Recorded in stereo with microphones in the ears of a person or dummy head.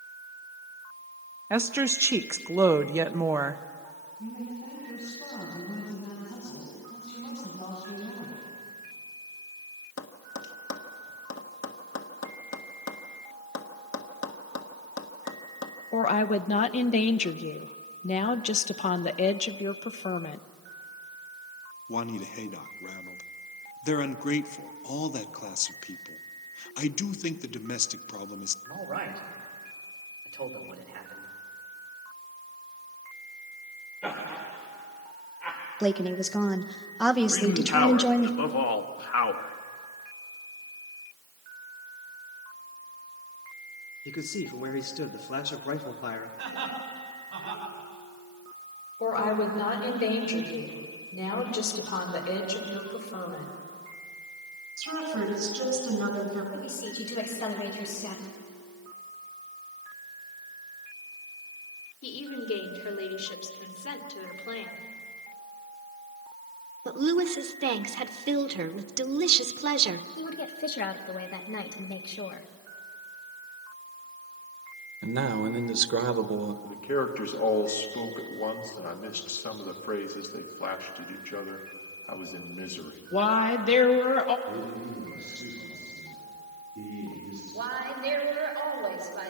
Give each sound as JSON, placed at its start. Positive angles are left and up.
{"t": 1.5, "sound": "a woman speaking", "side_deg": -15, "distance_m": 0.5}
{"t": 4.2, "sound": "a man speaking", "side_deg": 30, "distance_m": 7.0}
{"t": 10.0, "sound": "tapping", "side_deg": 65, "distance_m": 1.5}
{"t": 15.9, "sound": "a woman speaking", "side_deg": 40, "distance_m": 0.7}
{"t": 21.9, "sound": "a man speaking", "side_deg": 40, "distance_m": 0.7}
{"t": 28.6, "sound": "a man speaking", "side_deg": -50, "distance_m": 3.5}
{"t": 34.0, "sound": "laughter", "side_deg": 5, "distance_m": 3.5}
{"t": 35.8, "sound": "a woman speaking", "side_deg": 0, "distance_m": 1.0}
{"t": 37.3, "sound": "a man speaking", "side_deg": 85, "distance_m": 1.2}
{"t": 44.0, "sound": "a man speaking", "side_deg": 55, "distance_m": 0.9}
{"t": 46.4, "sound": "laughter", "side_deg": -70, "distance_m": 6.5}
{"t": 49.0, "sound": "a woman speaking", "side_deg": 55, "distance_m": 4.0}
{"t": 54.8, "sound": "a woman speaking", "side_deg": -80, "distance_m": 6.5}
{"t": 56.5, "sound": "a woman speaking", "side_deg": 45, "distance_m": 5.5}
{"t": 62.0, "sound": "a woman speaking", "side_deg": 85, "distance_m": 3.0}
{"t": 66.8, "sound": "a woman speaking", "side_deg": -55, "distance_m": 0.9}
{"t": 70.2, "sound": "a woman speaking", "side_deg": 55, "distance_m": 1.5}
{"t": 75.0, "sound": "a man speaking", "side_deg": -60, "distance_m": 1.1}
{"t": 76.6, "sound": "a man speaking", "side_deg": 50, "distance_m": 2.0}
{"t": 83.1, "sound": "a woman speaking", "side_deg": 40, "distance_m": 1.5}
{"t": 84.5, "sound": "a man speaking", "side_deg": -55, "distance_m": 8.5}
{"t": 87.5, "sound": "a woman speaking", "side_deg": -55, "distance_m": 4.0}